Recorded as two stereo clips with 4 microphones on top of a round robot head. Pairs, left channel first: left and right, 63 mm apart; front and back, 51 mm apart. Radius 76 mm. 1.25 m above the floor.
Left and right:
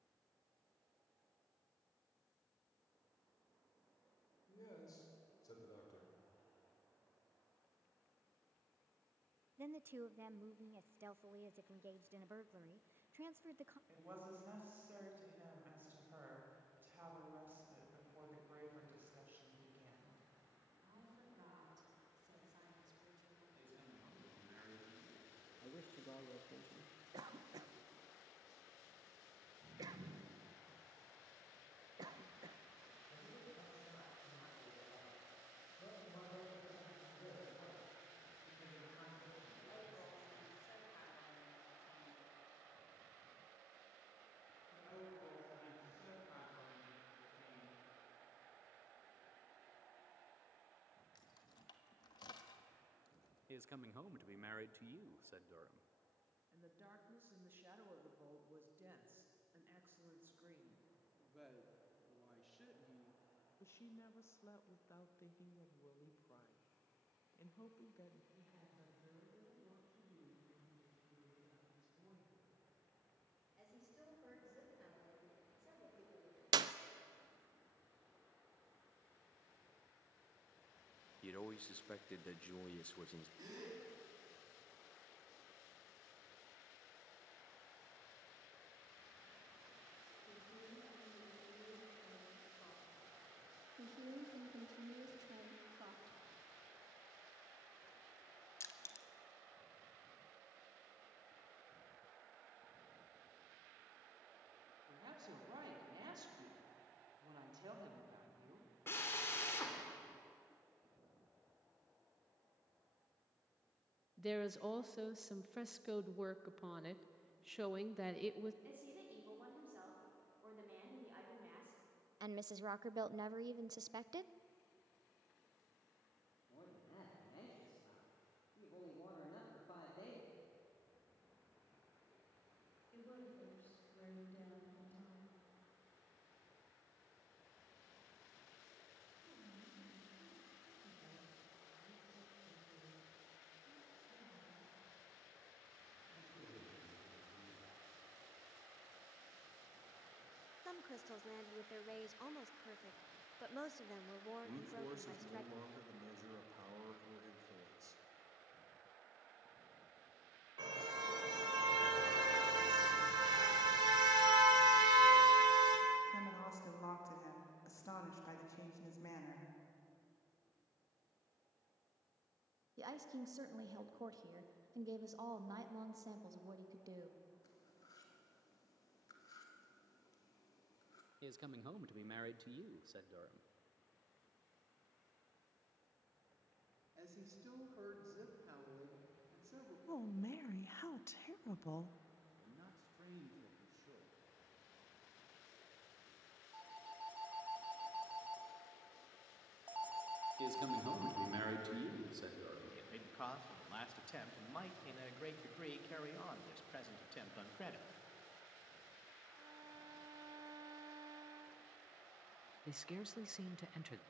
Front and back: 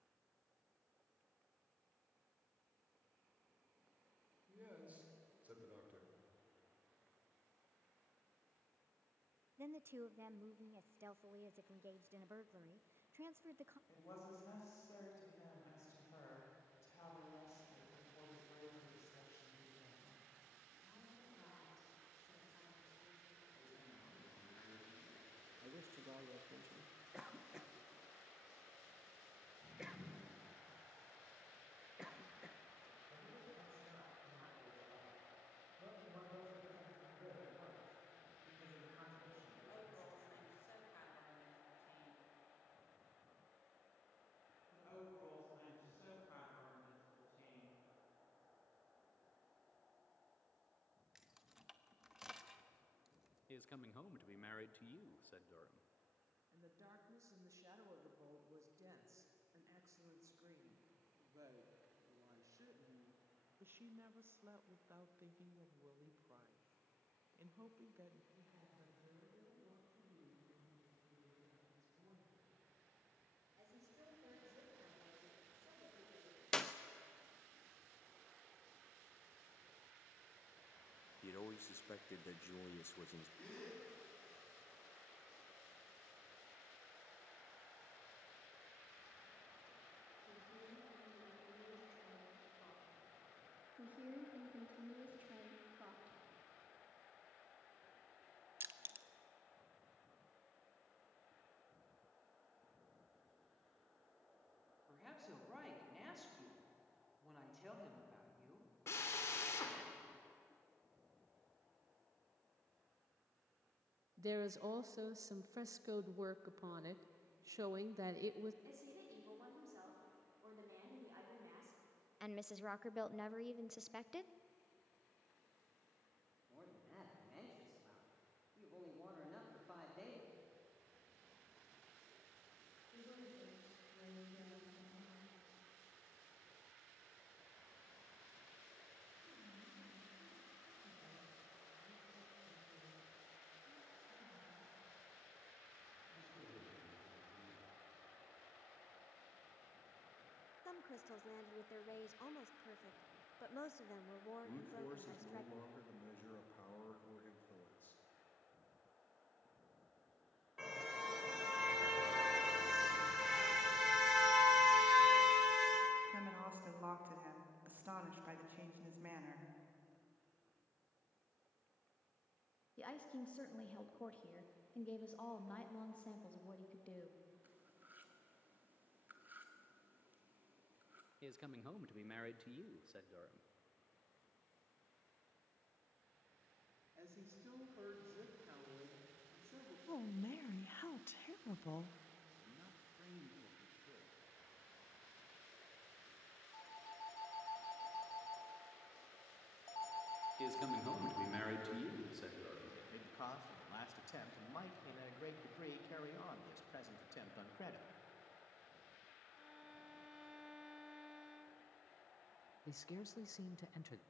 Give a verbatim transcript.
Yes, said the doctor. Then the two of them, moving as stealthily as if engaged in a burglary, transferred the con- It was as necessary to him as to her to have a respite before the graver discussion began. All right, said Silas briefly. Lieutenant, did you marry Eve? I wish to God you had Quincy. I really can't stop thinking of your father. Well, why don't you pretend that you did at work? Because your contradiction is inconsistent. So hard-boiled, Lieutenant. The overall seemed so heartwarming to Kane. He is coming home to be married to you, said Durham. And the darkness in the shadow of the bolt was dense, an excellent screen. But why should he? Because she never slept without thinking of Willie Price, and hoping that he had her very little work to do in his career as a soldier. As he still heard zip crumpling, several people were... He had always suspected that Julius was in... Coherent and continuous train thought. Coherent and continuous train thought. Perhaps he'll write and ask you when I tell him about you. There is also some frescoed work upon it, showing that it was... Is he the evil one himself, or the man in the ivory mask? And Missus Rockerbilt never even suspected? More than that, I'm anxious about it. You've only worn her enough for five days. The rainbows rain down from high. Oh, Mom, what? You said something not so nice. Just go ahead, Julius. I'll clean it up. Some crystals landed with their rays almost perfect, but most of them were worn Brute and broken force by is strike. No longer the measure of power or influence. Clement Austin looked at him, astonished by the change in his manner. The Ice King certainly held court here, and gave us all night-long samples of what he could do. He is coming home to be married to you, said Durham. As he still heard Zip howling, and several... Oh, Mary, how terrible. And not strange that he should. He is coming home to be married to you, said Durham. It may cost on the last attempt, and might, in a great degree, carry on this present attempt on credit. They scarcely seemed to enter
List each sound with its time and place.
4.5 s a man speaking: 120° left, 5 m
9.6 s a woman speaking: 145° right, 0.5 m
13.9 s a woman speaking: 30° right, 6.5 m
20.8 s a woman speaking: 80° right, 6.5 m
23.6 s a man speaking: 35° right, 7.5 m
25.6 s a man speaking: 150° left, 1.5 m
27.1 s a cough: 100° right, 1.2 m
33.1 s a man speaking: 140° left, 6 m
39.6 s a woman speaking: 40° left, 6 m
44.7 s a woman speaking: 40° left, 10 m
51.1 s keys jangling: 100° left, 1.3 m
53.5 s a man speaking: 50° right, 0.7 m
56.5 s a woman speaking: 150° right, 2.0 m
61.2 s a woman speaking: straight behind, 2.5 m
63.6 s a woman speaking: 140° left, 1.4 m
68.3 s a woman speaking: 170° right, 5.5 m
73.6 s a woman speaking: 175° right, 7 m
76.5 s a clap: 80° right, 0.7 m
81.2 s a man speaking: 20° left, 0.8 m
83.4 s a gasp: 70° right, 6.5 m
90.3 s a woman speaking: 30° left, 5.5 m
93.8 s a woman speaking: 115° right, 2.5 m
98.6 s crushing: 135° left, 0.8 m
104.9 s a woman speaking: 90° right, 4 m
108.9 s a drill: 35° left, 3 m
114.2 s a woman speaking: straight behind, 0.9 m
118.6 s a woman speaking: 160° right, 4.5 m
122.2 s a woman speaking: 95° right, 0.6 m
126.5 s a man speaking: 95° left, 3.5 m
132.9 s a woman speaking: 25° left, 8.5 m
139.2 s a woman speaking: 150° right, 5 m
146.1 s a man speaking: 75° left, 10 m
150.7 s a woman speaking: straight ahead, 0.8 m
154.4 s a man speaking: 55° right, 1.9 m
160.6 s a car horn: 95° right, 3.5 m
166.1 s a woman speaking: 130° left, 2.5 m
172.8 s a woman speaking: 65° right, 2 m
177.4 s cutlery clinking: 125° left, 1.9 m
181.2 s a man speaking: 100° right, 0.6 m
186.9 s a woman speaking: 135° right, 3.5 m
189.9 s a woman speaking: 45° left, 0.8 m
192.4 s a man speaking: 120° right, 1.6 m
196.5 s a phone ringing: 25° right, 1.7 m
200.4 s a man speaking: 95° right, 2.5 m
202.7 s a man speaking: 15° left, 2.0 m
209.4 s a violin: 100° right, 0.8 m
212.7 s a man speaking: 10° right, 0.5 m